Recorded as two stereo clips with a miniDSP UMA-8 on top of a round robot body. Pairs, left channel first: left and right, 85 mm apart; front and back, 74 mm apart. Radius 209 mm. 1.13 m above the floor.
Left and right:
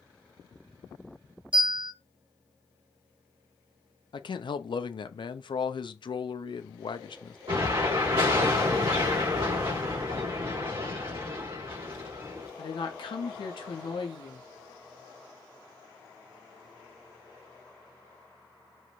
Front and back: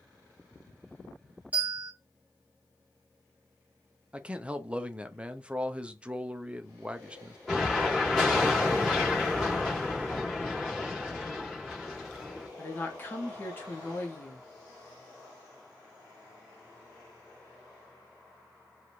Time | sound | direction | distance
1.5 | a bell | 110° right | 1.4 m
4.1 | a man speaking | 105° left | 0.6 m
7.5 | an explosion | 85° right | 2 m
12.6 | a woman speaking | 60° left | 0.9 m